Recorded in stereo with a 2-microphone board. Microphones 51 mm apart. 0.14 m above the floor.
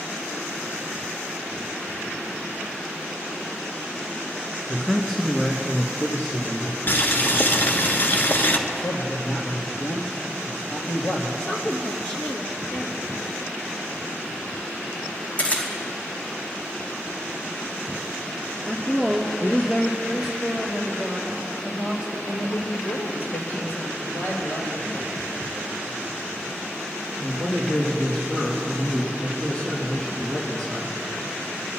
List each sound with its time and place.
4.7 s a man speaking: 15° right (ahead or behind), 1.4 m; by 6.8 s 50° left (ahead or behind), 3 m
6.9 s boiling: 40° left (ahead or behind), 1.4 m
8.7 s a man speaking: 40° left (ahead or behind), 2 m
11.4 s a woman speaking: 15° left (ahead or behind), 2 m
15.4 s a camera shutter: 30° left (ahead or behind), 2.5 m
18.6 s a woman speaking: 20° left (ahead or behind), 1.6 m
20.1 s a woman speaking: 5° right (ahead or behind), 5.5 m
22.3 s a woman speaking: 55° left (ahead or behind), 3 m
24.0 s a man speaking: 50° left (ahead or behind), 4.5 m
27.2 s a man speaking: 15° left (ahead or behind), 4.5 m